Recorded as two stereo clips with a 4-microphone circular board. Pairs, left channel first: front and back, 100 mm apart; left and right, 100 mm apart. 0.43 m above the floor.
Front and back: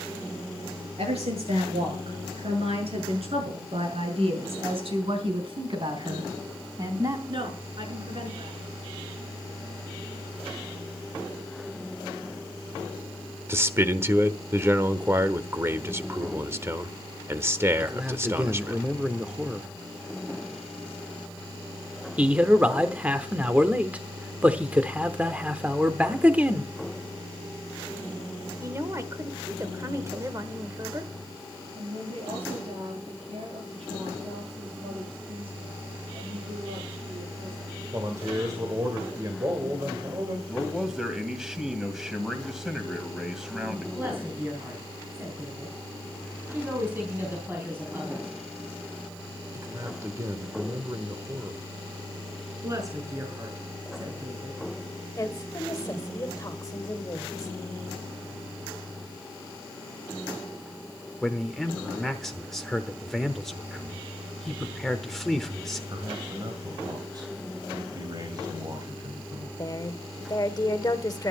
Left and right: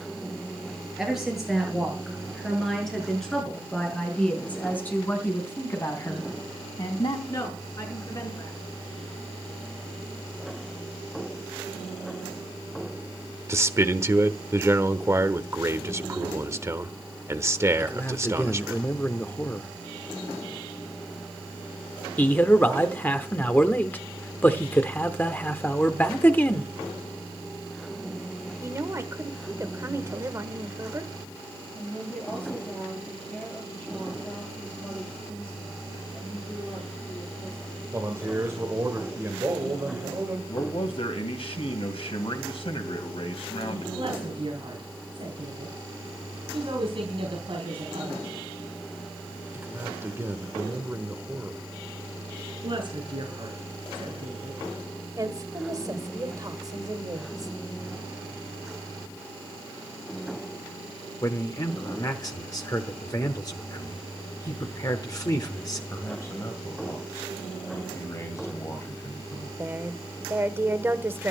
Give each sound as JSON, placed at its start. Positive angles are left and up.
{"t": 1.0, "sound": "a woman speaking", "azimuth_deg": -175, "distance_m": 9.0}
{"t": 7.3, "sound": "a woman speaking", "azimuth_deg": 145, "distance_m": 5.0}
{"t": 13.5, "sound": "a man speaking", "azimuth_deg": -130, "distance_m": 1.0}
{"t": 17.8, "sound": "a man speaking", "azimuth_deg": 115, "distance_m": 1.0}
{"t": 22.2, "sound": "a man speaking", "azimuth_deg": 130, "distance_m": 1.1}
{"t": 28.6, "sound": "a woman speaking", "azimuth_deg": -135, "distance_m": 1.2}
{"t": 31.8, "sound": "a woman speaking", "azimuth_deg": 165, "distance_m": 9.5}
{"t": 37.9, "sound": "a man speaking", "azimuth_deg": -140, "distance_m": 2.0}
{"t": 40.5, "sound": "a man speaking", "azimuth_deg": 95, "distance_m": 2.5}
{"t": 44.0, "sound": "a woman speaking", "azimuth_deg": -115, "distance_m": 4.0}
{"t": 49.5, "sound": "a man speaking", "azimuth_deg": -145, "distance_m": 1.3}
{"t": 52.6, "sound": "a woman speaking", "azimuth_deg": -125, "distance_m": 5.0}
{"t": 55.2, "sound": "a woman speaking", "azimuth_deg": -50, "distance_m": 2.0}
{"t": 61.2, "sound": "a man speaking", "azimuth_deg": 85, "distance_m": 1.0}
{"t": 65.9, "sound": "a man speaking", "azimuth_deg": 145, "distance_m": 2.5}
{"t": 69.6, "sound": "a woman speaking", "azimuth_deg": -30, "distance_m": 1.0}